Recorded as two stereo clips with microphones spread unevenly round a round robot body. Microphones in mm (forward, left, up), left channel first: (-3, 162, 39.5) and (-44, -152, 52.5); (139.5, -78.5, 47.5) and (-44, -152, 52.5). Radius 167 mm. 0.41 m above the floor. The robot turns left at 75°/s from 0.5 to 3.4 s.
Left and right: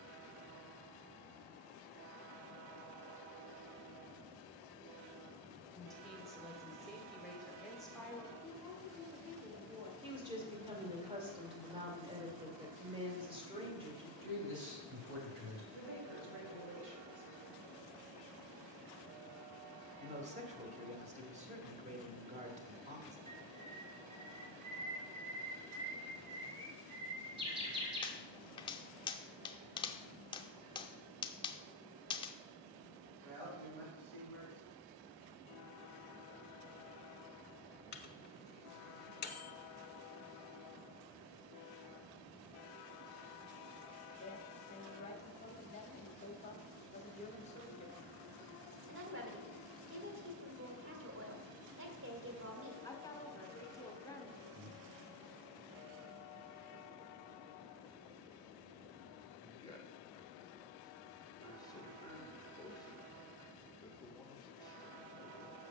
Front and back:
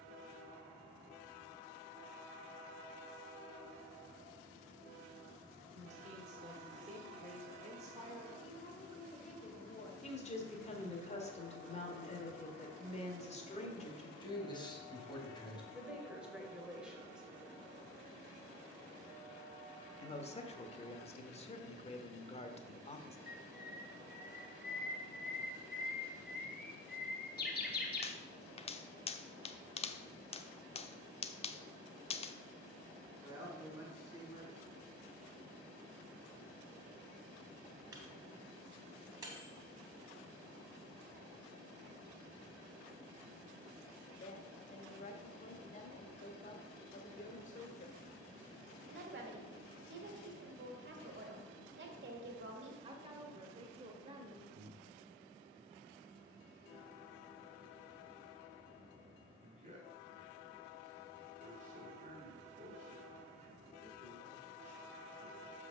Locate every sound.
5.8 s a woman speaking: 170° left, 1.1 m
8.4 s a woman speaking: 25° right, 1.9 m
10.0 s a woman speaking: 25° right, 1.9 m
14.2 s a man speaking: 45° right, 3 m
15.7 s a woman speaking: 75° right, 2.5 m
20.0 s a man speaking: 30° right, 1.2 m
23.3 s a bird: 20° right, 2 m
28.0 s a pop: 25° left, 0.5 m
33.2 s a man speaking: 85° right, 3.5 m
37.9 s a microwave: 130° left, 0.9 m
44.2 s a woman speaking: 30° left, 1.1 m
48.9 s a woman speaking: 145° right, 1.8 m
52.8 s a woman speaking: 155° left, 1.1 m
54.5 s breathing: 170° right, 0.8 m
59.4 s a man speaking: 155° left, 1.6 m